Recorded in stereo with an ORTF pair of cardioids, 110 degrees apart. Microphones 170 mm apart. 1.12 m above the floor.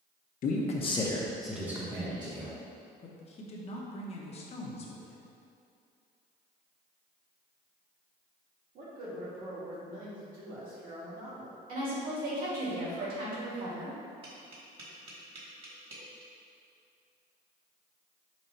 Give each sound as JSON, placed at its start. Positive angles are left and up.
{"t": 0.4, "sound": "a man speaking", "azimuth_deg": 55, "distance_m": 0.8}
{"t": 3.0, "sound": "a woman speaking", "azimuth_deg": 40, "distance_m": 0.8}
{"t": 8.8, "sound": "a man speaking", "azimuth_deg": -60, "distance_m": 1.6}
{"t": 11.7, "sound": "a woman speaking", "azimuth_deg": -60, "distance_m": 2.0}
{"t": 14.2, "sound": "tapping", "azimuth_deg": -35, "distance_m": 1.4}